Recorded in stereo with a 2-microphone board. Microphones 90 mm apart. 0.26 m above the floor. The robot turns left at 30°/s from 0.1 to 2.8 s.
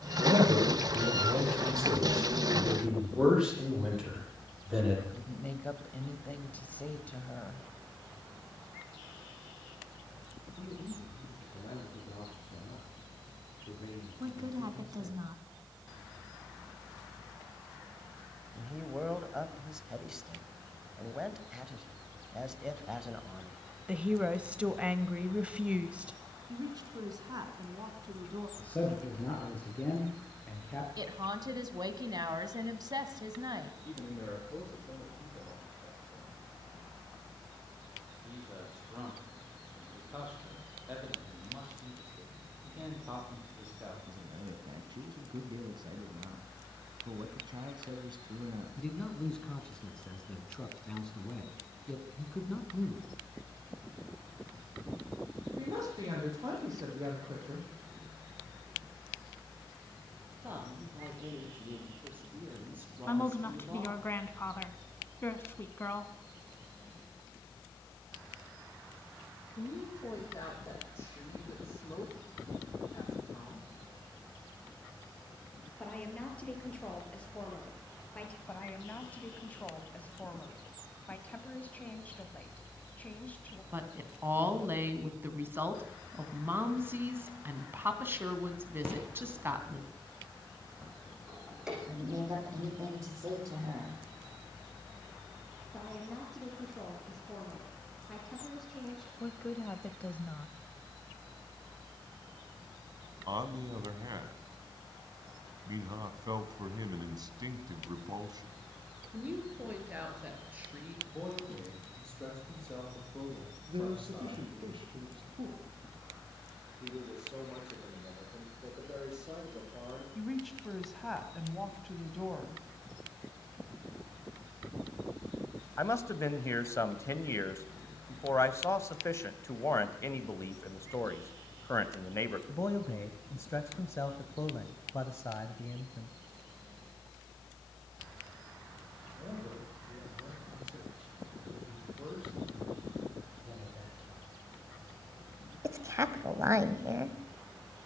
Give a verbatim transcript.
Whenever in life comes to this, it will be worse in winter than it. Couldn't make up anything to say to her. What good habit does not? And he whirled up his heavy stick and went at it as if at an army. The hero, still angry, refused. He reached for his hat and walked to the door. The subject was not raised again, and Captain... It haunted his waking hours and obsessed his night. Even in their closest relatives are like that. He's a drunk. Lukashka evidently much interested. Began talking to the scout. As a matter of fact, she was a good deal excited now. For what the child said was true enough. He did not lose consciousness as the truck bounced away, yet he could not move. We must be under twenty, said the other quicker. Come, I urge you in perseverance. I'm old enough to be your grandfather. You're a sweet girl. Can you point out that tree with smoke? Asked Tom. But I am not to be controlled as formerly. By te- but I am not to be controlled as formerly. My temper is changed of late. Changed to. But it all lay with the result of Momsey's and Papa Sherwood's visit to Scotland. Couldn't make up anything to say to her. But I am not to be controlled as formerly. My temper is changed. What good habit does not? On the other hand, Miha felt for him an instinctive repulsion. Can you point out that tree? Boy did, and stretched himself with Bodo. There was sufficient fish for his food. Peter was so much of an American that the very sight of the foreign... He reached for his hat and walked to the door. I must have been here some ten years before I saw sufficient to warrant any belief in the stories current in the neighborhood. The boy obeyed and stretched himself at full length by the side of the infant. However, we have life comes to this, it will be worse in winter than at that time. It's capital line here.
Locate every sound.
0.2 s a man speaking: 90° right, 8.5 m; by 5.0 s 170° right, 8.5 m
5.1 s a woman speaking: 15° left (ahead or behind), 1.6 m
10.6 s a man speaking: 50° left (ahead or behind), 4 m
14.2 s a woman speaking: 45° right (ahead or behind), 2 m
18.6 s a man speaking: 10° right (ahead or behind), 1.7 m
23.9 s a woman speaking: 15° right (ahead or behind), 0.9 m
26.5 s a woman speaking: 50° right (ahead or behind), 3 m
28.6 s a man speaking: 15° left (ahead or behind), 4 m
31.0 s a woman speaking: 50° right (ahead or behind), 1.9 m
33.9 s a man speaking: 20° left (ahead or behind), 8.5 m
38.2 s a man speaking: 20° right (ahead or behind), 7 m
44.1 s a man speaking: 60° right (ahead or behind), 2 m
48.8 s a man speaking: 10° left (ahead or behind), 2.5 m
55.6 s a woman speaking: 40° right (ahead or behind), 9.5 m
60.4 s a woman speaking: 20° right (ahead or behind), 6.5 m
63.1 s a woman speaking: 25° left (ahead or behind), 1.8 m
69.6 s a woman speaking: 30° left (ahead or behind), 8.5 m
75.8 s a woman speaking: 15° left (ahead or behind), 4.5 m
78.5 s a woman speaking: 20° left (ahead or behind), 1.9 m
83.7 s a woman speaking: 25° right (ahead or behind), 2.5 m
88.8 s a rattle: 5° right (ahead or behind), 6.5 m
91.8 s a woman speaking: 40° right (ahead or behind), 9.5 m
95.7 s a woman speaking: centre (ahead or behind), 4 m
99.2 s a woman speaking: 20° left (ahead or behind), 0.9 m
103.3 s a man speaking: 50° right (ahead or behind), 1.8 m
109.1 s a woman speaking: 20° right (ahead or behind), 5 m
111.1 s a man speaking: 5° left (ahead or behind), 9 m
113.7 s a man speaking: 70° right (ahead or behind), 4 m
116.8 s a man speaking: 10° right (ahead or behind), 7 m
120.2 s a woman speaking: centre (ahead or behind), 1.9 m
125.8 s a man speaking: 30° left (ahead or behind), 1.3 m
132.5 s a man speaking: 30° left (ahead or behind), 1.4 m
139.1 s a man speaking: 10° right (ahead or behind), 9.5 m
145.6 s a woman speaking: 35° right (ahead or behind), 1.3 m